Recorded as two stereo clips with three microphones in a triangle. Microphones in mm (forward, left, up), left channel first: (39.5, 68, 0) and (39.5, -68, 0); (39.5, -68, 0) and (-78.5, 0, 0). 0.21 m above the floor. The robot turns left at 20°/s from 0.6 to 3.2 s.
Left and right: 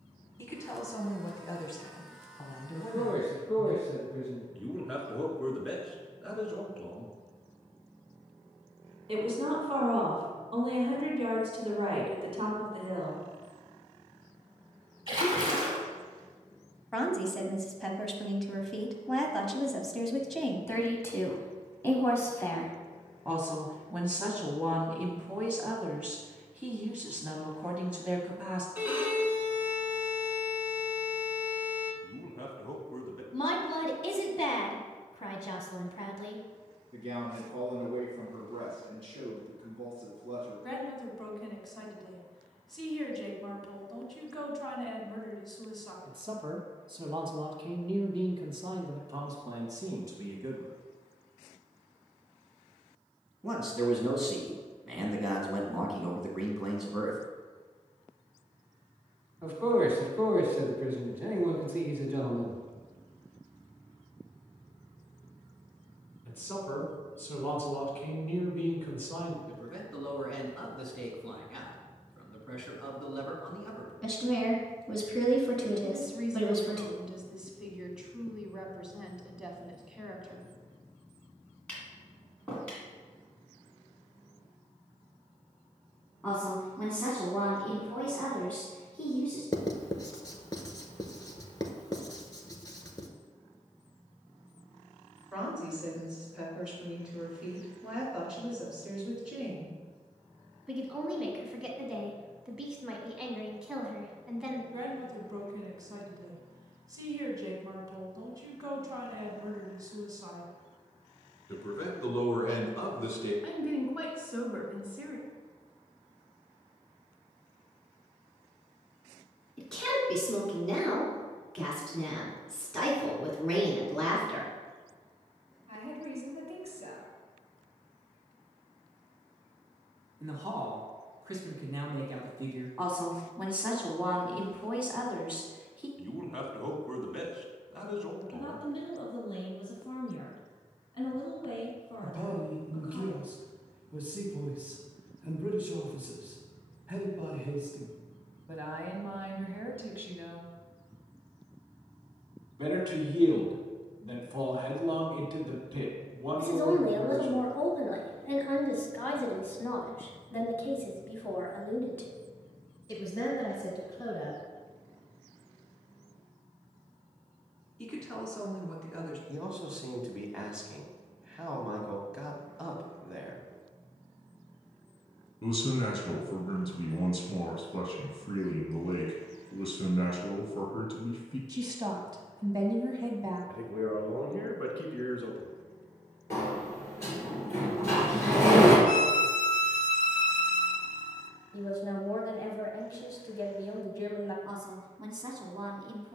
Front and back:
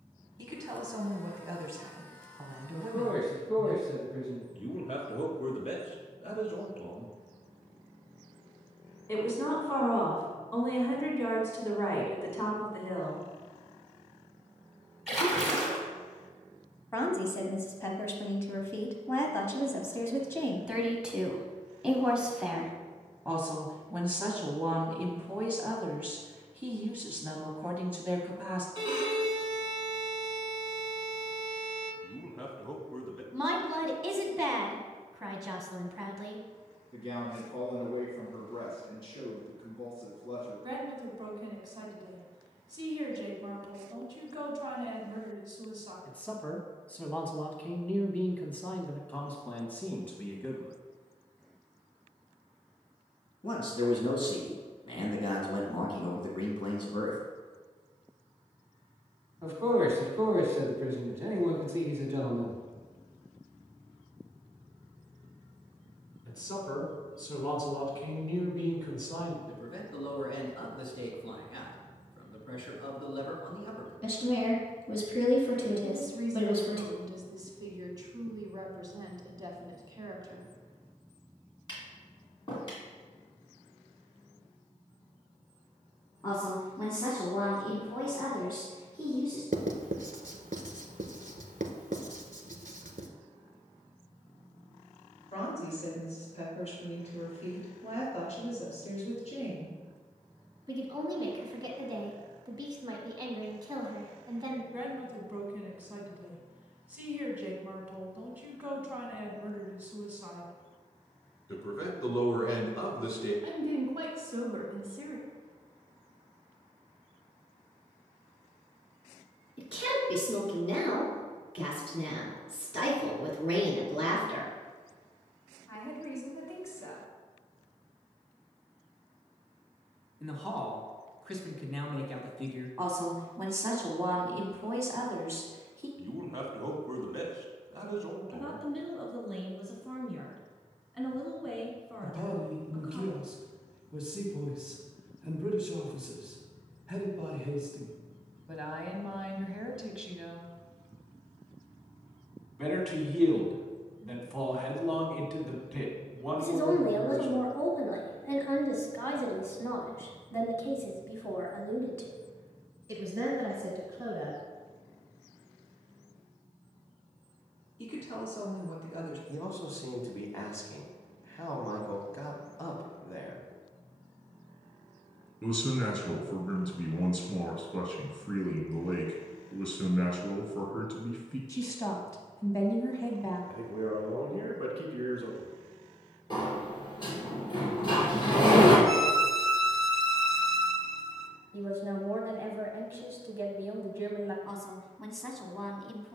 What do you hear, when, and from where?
0.4 s a woman speaking: 135° left, 1.3 m; by 3.7 s 80° left, 1.3 m
2.7 s a man speaking: 30° left, 3 m; by 4.5 s 25° left, 3 m
4.5 s a man speaking: 5° left, 2 m
9.1 s a woman speaking: 95° right, 1.8 m
15.1 s a splash: 120° right, 2 m
16.9 s a woman speaking: 5° left, 1.0 m
20.7 s a woman speaking: 80° left, 1.0 m
23.2 s a woman speaking: 150° right, 1.0 m
28.8 s a violin: 160° right, 1.3 m
32.0 s a man speaking: 45° left, 1.2 m
33.3 s a woman speaking: 70° left, 1.5 m
36.9 s a man speaking: 65° right, 1.3 m
40.6 s a woman speaking: straight behind, 1.5 m
46.0 s a man speaking: 105° right, 1.2 m
49.1 s a man speaking: 95° right, 1.1 m
53.4 s a man speaking: 5° right, 1.5 m
59.4 s a man speaking: 155° right, 1.5 m
66.2 s a man speaking: 20° left, 2.5 m
69.5 s a man speaking: 5° left, 2.0 m
74.0 s a woman speaking: 5° left, 2 m
75.8 s a woman speaking: 170° right, 1.2 m
81.7 s tapping: 10° left, 2.5 m
86.2 s a woman speaking: 15° left, 1.6 m
89.5 s writing: 150° left, 0.7 m
95.3 s a woman speaking: 5° right, 2.5 m
100.7 s a woman speaking: 170° right, 1.4 m
104.7 s a woman speaking: 140° right, 1.6 m
111.5 s a man speaking: 25° left, 1.8 m
113.4 s a woman speaking: 175° right, 1.5 m
119.6 s a woman speaking: 5° left, 3 m
125.7 s a woman speaking: 95° right, 1.8 m
130.2 s a man speaking: 115° right, 1.4 m
132.8 s a woman speaking: 160° right, 1.4 m
136.0 s a man speaking: 170° right, 1.1 m
138.3 s a woman speaking: 55° left, 1.8 m
142.0 s a man speaking: 140° right, 1.4 m
148.5 s a woman speaking: 135° right, 1.0 m
152.6 s a man speaking: 115° right, 1.6 m
156.4 s a woman speaking: 25° left, 1.5 m
162.9 s a woman speaking: 110° left, 1.4 m
167.8 s a woman speaking: 5° left, 2.5 m
169.3 s a man speaking: 15° right, 1.0 m
175.4 s a man speaking: 45° left, 2 m
181.5 s a woman speaking: 70° right, 1.2 m
183.5 s a man speaking: 150° left, 1.2 m
186.3 s a sliding door: 20° left, 2.0 m
188.9 s a violin: 95° left, 0.6 m
191.5 s a woman speaking: 105° left, 1.1 m
194.4 s a woman speaking: 120° right, 1.2 m